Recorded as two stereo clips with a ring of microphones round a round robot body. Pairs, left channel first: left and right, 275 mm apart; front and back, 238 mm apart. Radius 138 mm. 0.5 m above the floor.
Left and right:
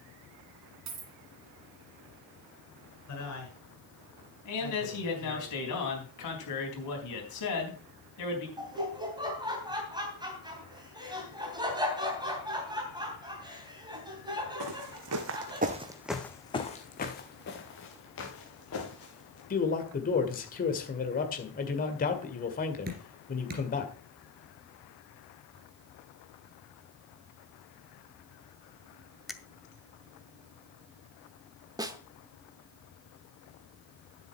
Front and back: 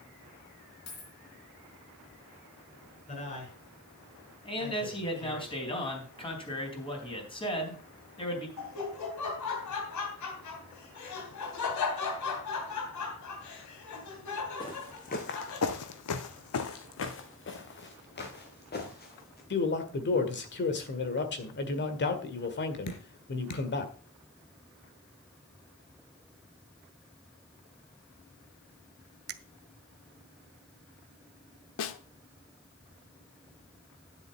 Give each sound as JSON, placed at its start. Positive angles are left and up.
{"t": 0.9, "sound": "a dropped coin", "azimuth_deg": -55, "distance_m": 3.0}
{"t": 3.1, "sound": "a man speaking", "azimuth_deg": 60, "distance_m": 6.5}
{"t": 4.5, "sound": "a man speaking", "azimuth_deg": 70, "distance_m": 4.0}
{"t": 8.6, "sound": "laughter", "azimuth_deg": -15, "distance_m": 3.0}
{"t": 14.6, "sound": "footsteps", "azimuth_deg": -75, "distance_m": 1.5}
{"t": 19.5, "sound": "a man speaking", "azimuth_deg": 35, "distance_m": 1.9}
{"t": 22.9, "sound": "dripping", "azimuth_deg": -30, "distance_m": 2.0}
{"t": 29.3, "sound": "a finger snap", "azimuth_deg": 180, "distance_m": 0.7}
{"t": 31.8, "sound": "a snare drum", "azimuth_deg": -15, "distance_m": 0.7}